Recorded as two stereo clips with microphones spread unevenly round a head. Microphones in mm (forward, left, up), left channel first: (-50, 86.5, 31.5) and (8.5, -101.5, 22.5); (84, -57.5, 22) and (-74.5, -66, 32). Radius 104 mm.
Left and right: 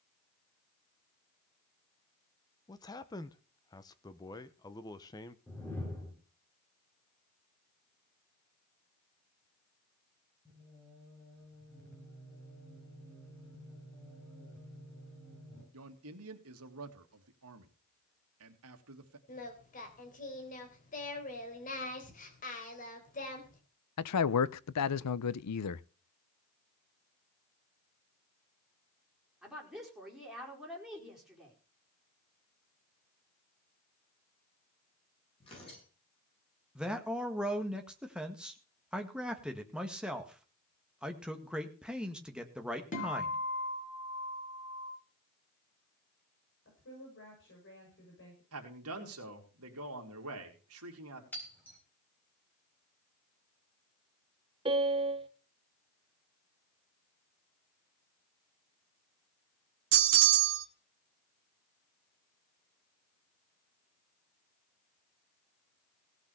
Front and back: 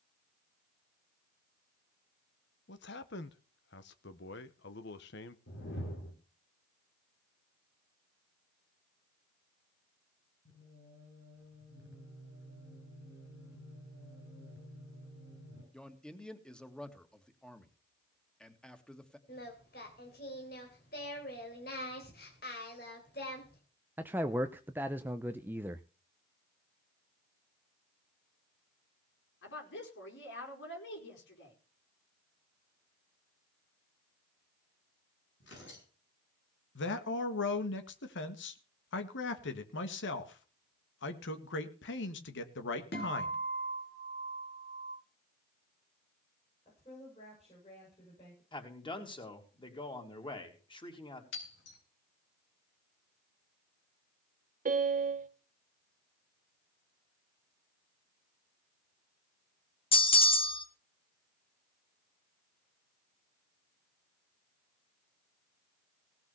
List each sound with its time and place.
2.7 s a man speaking: 35° left, 0.9 m
5.5 s a whoosh: 25° left, 4 m
10.4 s singing: 25° left, 7.5 m
15.7 s a man speaking: 80° right, 2.0 m
19.3 s singing: 55° left, 3 m
24.0 s a man speaking: 100° left, 0.7 m
29.4 s a woman speaking: 15° left, 5 m
35.4 s tearing paper: 40° left, 8 m
36.8 s a man speaking: 15° left, 1.7 m
42.9 s a guitar: 50° left, 4.5 m
46.6 s a woman speaking: 65° left, 7 m
48.5 s a man speaking: 60° right, 3.5 m
51.3 s breaking glass: 25° left, 4.5 m
54.6 s a piano: 140° right, 1.5 m
59.9 s a bell: 50° right, 1.5 m